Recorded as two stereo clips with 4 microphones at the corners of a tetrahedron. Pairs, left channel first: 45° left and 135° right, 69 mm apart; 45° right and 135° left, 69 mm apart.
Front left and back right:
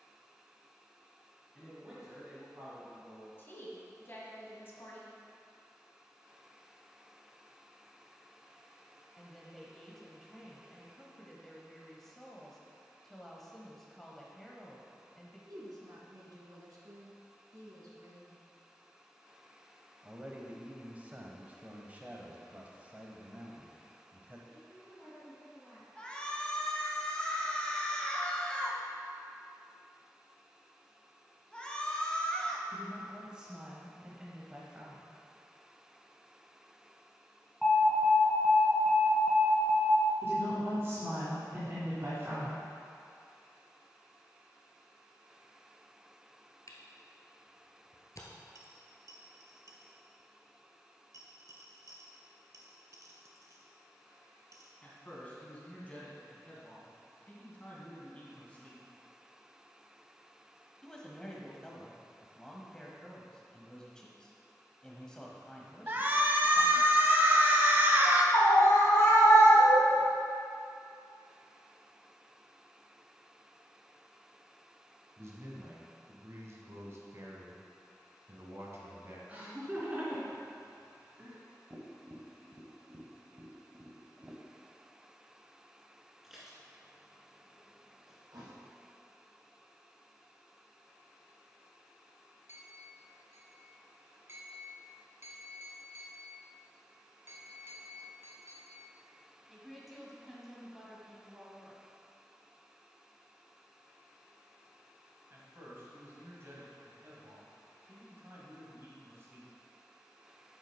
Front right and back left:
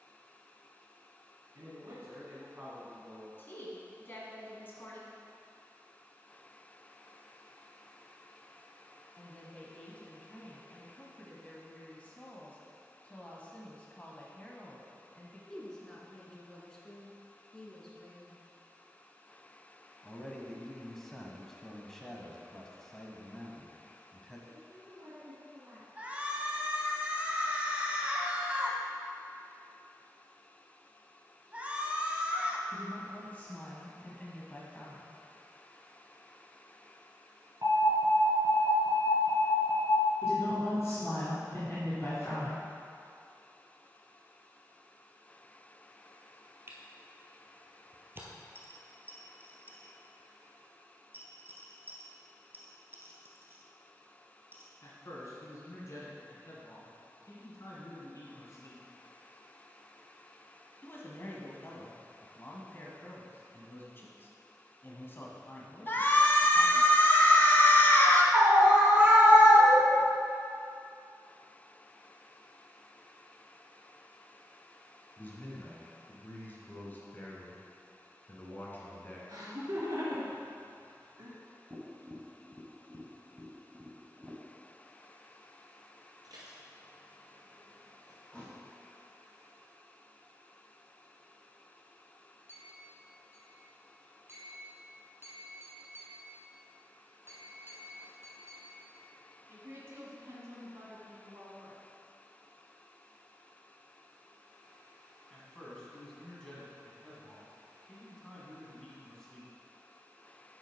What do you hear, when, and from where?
1.6 s a man speaking: 145° left, 2 m; by 3.3 s 155° right, 2.5 m
3.4 s a woman speaking: straight ahead, 1.4 m
9.2 s a woman speaking: 35° right, 1.0 m
15.5 s a woman speaking: 125° right, 1.9 m
20.0 s a man speaking: 120° right, 1.0 m
24.5 s a woman speaking: 120° left, 1.7 m
26.0 s a shout: 100° left, 1.2 m
32.7 s a woman speaking: 75° right, 1.0 m
37.6 s an alarm: 140° left, 2.0 m
40.2 s a woman speaking: 85° right, 3 m
46.7 s a camera shutter: 80° left, 1.4 m
48.5 s a dropped coin: 170° right, 1.0 m
54.8 s a man speaking: 20° right, 2.5 m
60.8 s a man speaking: 30° right, 1.3 m
65.9 s a shout: 90° right, 1.3 m
68.3 s a scream: 75° left, 2.5 m
75.2 s a man speaking: 100° right, 1.8 m
79.3 s laughter: 160° left, 3 m
81.7 s tapping: 155° right, 1.2 m
86.2 s dishes clattering: 140° left, 2 m
88.3 s a thud: 120° right, 3 m
92.5 s a clink: straight behind, 1.9 m
99.5 s a woman speaking: 135° left, 1.8 m
105.3 s a man speaking: 120° right, 2.0 m